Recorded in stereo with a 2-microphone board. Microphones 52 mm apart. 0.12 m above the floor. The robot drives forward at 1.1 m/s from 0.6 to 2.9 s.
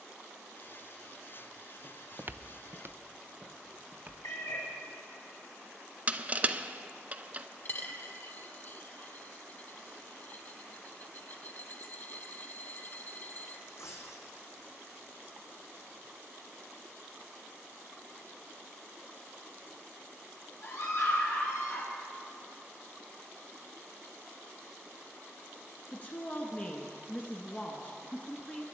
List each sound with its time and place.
1.8 s footsteps: 15° right (ahead or behind), 1.3 m; by 4.1 s 35° right (ahead or behind), 1.7 m
4.2 s a cat meowing: 80° left, 2.5 m
6.1 s crushing: 30° right (ahead or behind), 0.5 m
7.7 s a dropped coin: 35° left (ahead or behind), 1.3 m
13.7 s a dropped coin: 65° left (ahead or behind), 2 m
20.6 s a scream: 60° left (ahead or behind), 4.5 m
25.9 s a woman speaking: 30° left (ahead or behind), 1.2 m